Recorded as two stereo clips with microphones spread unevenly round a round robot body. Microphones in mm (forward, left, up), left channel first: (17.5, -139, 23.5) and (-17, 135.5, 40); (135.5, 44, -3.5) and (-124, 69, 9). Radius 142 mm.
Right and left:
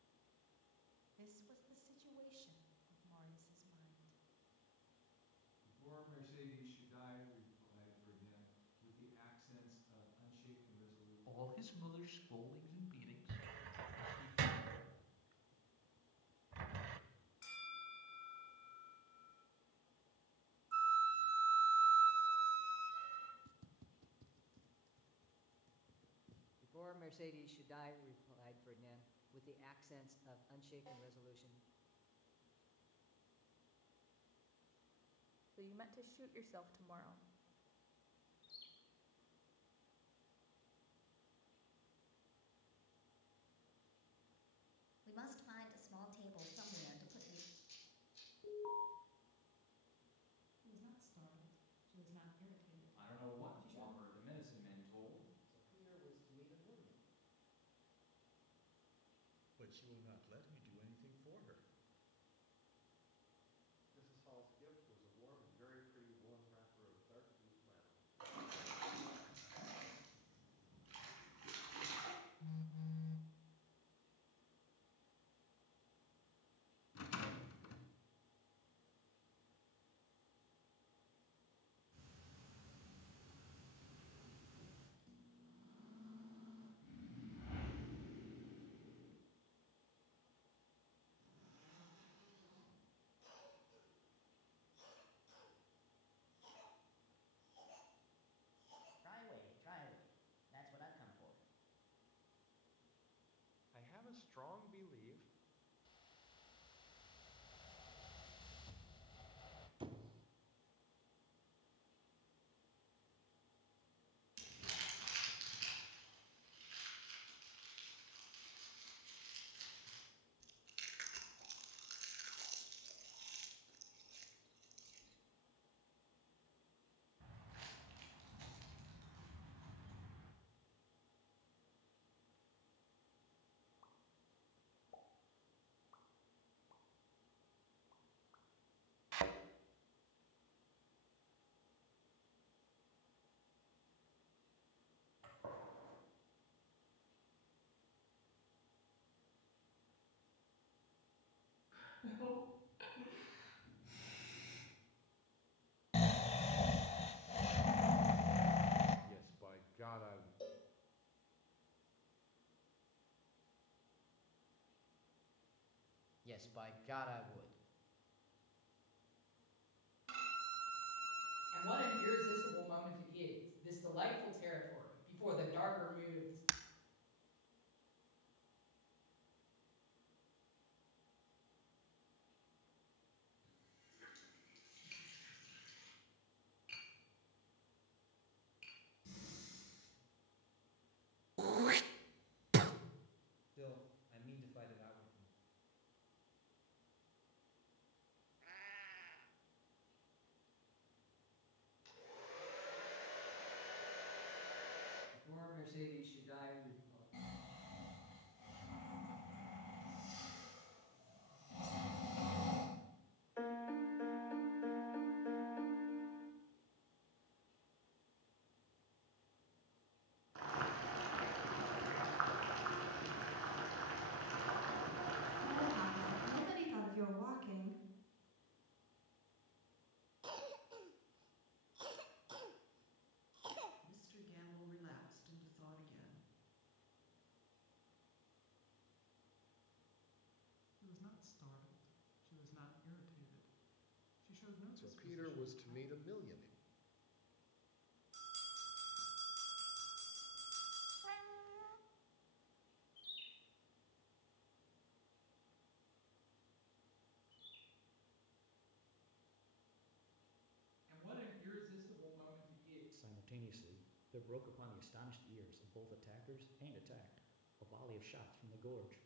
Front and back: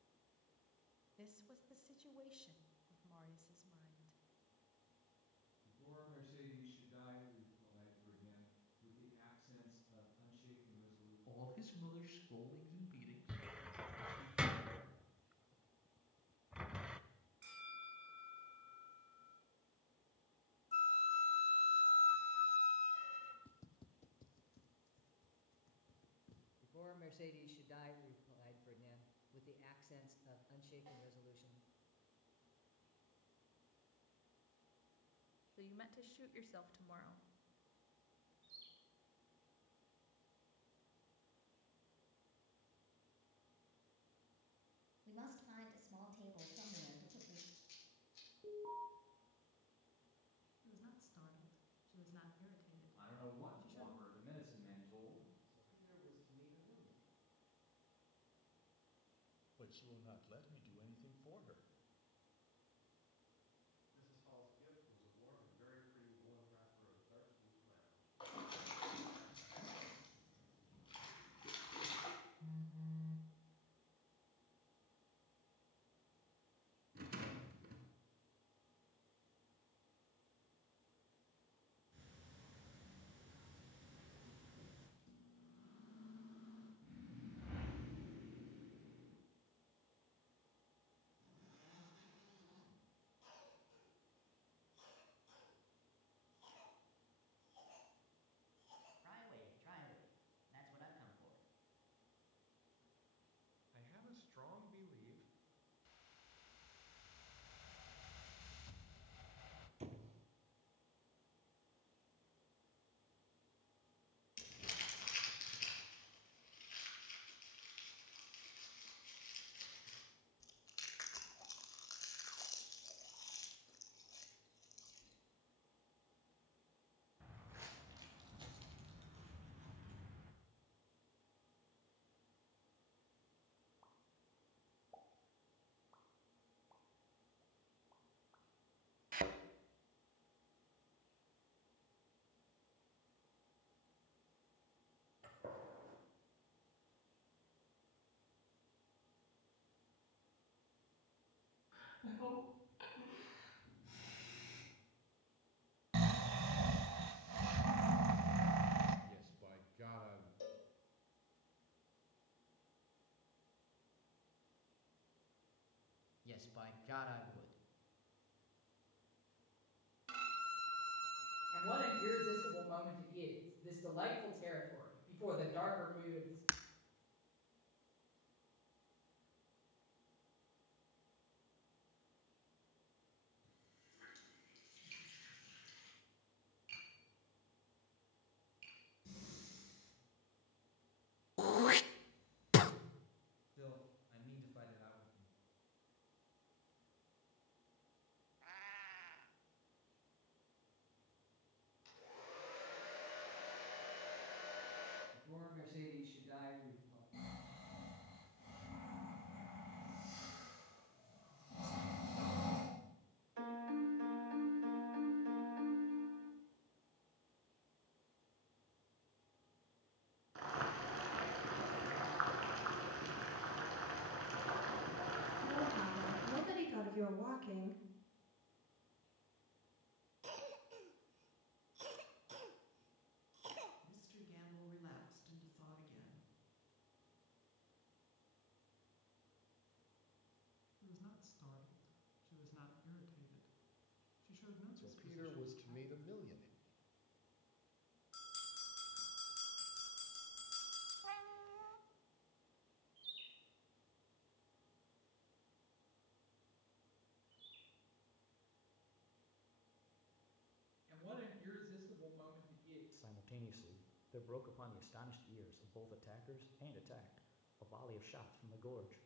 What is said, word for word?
This was the situation of Marius' mind. Before Mercedes should die, replied Ferdinand, with the accents of unshaken resolution. All his mother's scoldings and beatings must be borne. Before Mercedes should die, replied Ferdinand, with the accents of unshaken resolution. So you meant to shoot yourself tomorrow. We must find a small table somewhere to put you. She was not startled. She was not irritated. I don't know what Robert, the medicine man, told. Sophia was to meet a woman. But she will not let me do anything for her. Missus Hall's gift was a warm and very pretty woolen wrapper of dark blue brown. Try away, try away. That's what I've come for. I have a strong belief No. Yes, by God, I will. Yes, by God, I would. And what an irresistible moment it is, this delightful territory, before the darker moods. Still, I mean to fight it out with him. Before Mercedes should die, we... Oh. No, Papa, nobody thought of your walking. Mister Gamble relapsed into thought again. She was not startled. She was not irritated. She showed no disposition. So Peter was to meet a millionaire. And what an irresistible moment it is. Simultaneously, there broke upon the astonished ears of both attackers and attacked a volley of shots from the gorge.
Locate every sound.
1.2 s a woman speaking: 85° left, 2 m
5.7 s a man speaking: 75° right, 5 m
11.3 s a man speaking: 65° right, 2.5 m
13.3 s a cupboard door: 90° left, 0.8 m
17.4 s a bell: 130° right, 4.5 m
20.7 s a flute: 60° left, 2 m
23.4 s footsteps: 80° left, 0.8 m; by 26.4 s 30° left, 2 m
26.6 s a man speaking: straight ahead, 1.3 m
30.9 s a snare drum: 160° right, 7 m
35.6 s a woman speaking: 20° left, 1.2 m
38.4 s a bird: 135° right, 2.5 m
45.1 s a woman speaking: 120° right, 2.5 m
46.4 s crumpling: 10° right, 8.5 m
48.4 s an alarm: 110° right, 2.5 m
50.6 s a woman speaking: 30° left, 3.5 m
53.0 s a man speaking: 85° right, 7.5 m
55.5 s a man speaking: 165° right, 3 m
59.6 s a man speaking: 60° left, 2 m
63.9 s a man speaking: 5° left, 9 m
68.2 s a splash: 65° left, 4 m
72.4 s a phone buzzing: 100° right, 1.0 m
77.0 s a rattle: 125° right, 1.5 m
81.9 s ticking: 130° left, 4.5 m
85.0 s a microwave: 25° left, 5 m
86.8 s a whoosh: 95° right, 8.5 m
91.2 s a zipper: 135° left, 5.5 m
93.2 s a cough: 30° right, 8.5 m
99.0 s a man speaking: 155° right, 2.5 m
103.7 s a man speaking: 165° right, 1.7 m
105.8 s a whoosh: 10° right, 1.0 m
109.8 s a squeak: 150° left, 0.6 m
114.4 s crumpling: 55° left, 4.5 m
120.4 s chewing: 65° left, 1.9 m
127.2 s footsteps: 90° left, 3.5 m; by 130.3 s 115° left, 4.5 m
133.8 s a pop: 95° right, 2.0 m
139.1 s a thud: 115° left, 1.1 m
145.2 s a gunshot: 115° left, 4.5 m
151.7 s laughter: 30° right, 5 m
155.9 s snoring: 150° right, 0.9 m
159.1 s a man speaking: 155° right, 1.4 m
160.4 s a cowbell: 10° right, 3 m
166.2 s a man speaking: 5° left, 2.5 m
170.1 s a violin: 140° left, 3 m
171.5 s a woman speaking: 85° right, 9 m
176.5 s breaking glass: 90° left, 0.6 m
183.4 s a running tap: 25° right, 8 m
184.9 s tapping: 175° right, 6.5 m
189.1 s breathing: 65° right, 9.5 m
191.4 s throat clearing: 40° left, 0.5 m
193.6 s a man speaking: 35° right, 1.9 m
198.4 s a cat meowing: 160° left, 0.9 m
201.8 s a hair dryer: 40° right, 7 m
205.1 s a man speaking: 125° right, 5.5 m
207.1 s snoring: 65° right, 10 m
213.4 s a piano: 165° right, 1.6 m
220.3 s boiling: 140° left, 3 m
225.4 s a woman speaking: 120° left, 4.5 m
230.2 s a cough: 150° left, 0.9 m
233.8 s a woman speaking: 35° right, 5.5 m
240.8 s a woman speaking: 40° right, 3 m
244.8 s a man speaking: 55° right, 1.5 m
248.1 s a bell: 30° left, 5 m
251.0 s a cat meowing: 145° left, 0.9 m
253.0 s a bird: 160° right, 8 m
257.3 s a bird: 160° right, 3.5 m
260.9 s a woman speaking: 130° left, 5 m
262.9 s a man speaking: 65° left, 1.3 m